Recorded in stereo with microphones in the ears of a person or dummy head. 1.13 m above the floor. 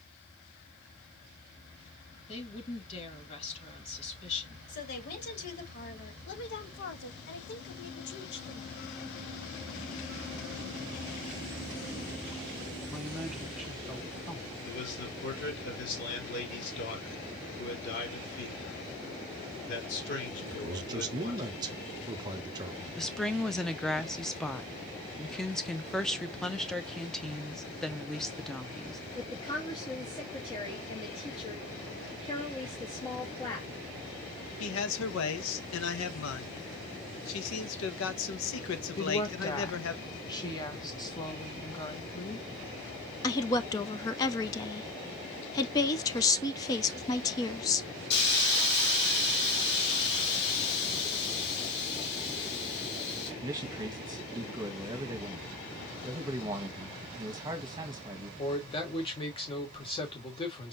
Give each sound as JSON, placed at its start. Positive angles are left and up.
{"t": 2.3, "sound": "a woman speaking", "side_deg": 35, "distance_m": 2.0}
{"t": 4.7, "sound": "a woman speaking", "side_deg": 50, "distance_m": 2.5}
{"t": 6.3, "sound": "a woman speaking", "side_deg": 60, "distance_m": 1.1}
{"t": 12.9, "sound": "a man speaking", "side_deg": 0, "distance_m": 0.9}
{"t": 14.7, "sound": "a man speaking", "side_deg": 65, "distance_m": 3.5}
{"t": 20.5, "sound": "a man speaking", "side_deg": -20, "distance_m": 0.6}
{"t": 23.0, "sound": "a woman speaking", "side_deg": 0, "distance_m": 0.7}
{"t": 29.1, "sound": "a woman speaking", "side_deg": 30, "distance_m": 1.4}
{"t": 34.6, "sound": "a man speaking", "side_deg": 75, "distance_m": 0.9}
{"t": 39.0, "sound": "a woman speaking", "side_deg": 20, "distance_m": 1.1}
{"t": 43.2, "sound": "a woman speaking", "side_deg": 20, "distance_m": 0.5}
{"t": 48.1, "sound": "a hiss", "side_deg": 65, "distance_m": 2.0}
{"t": 53.4, "sound": "a man speaking", "side_deg": -20, "distance_m": 1.3}
{"t": 58.4, "sound": "a man speaking", "side_deg": 30, "distance_m": 1.6}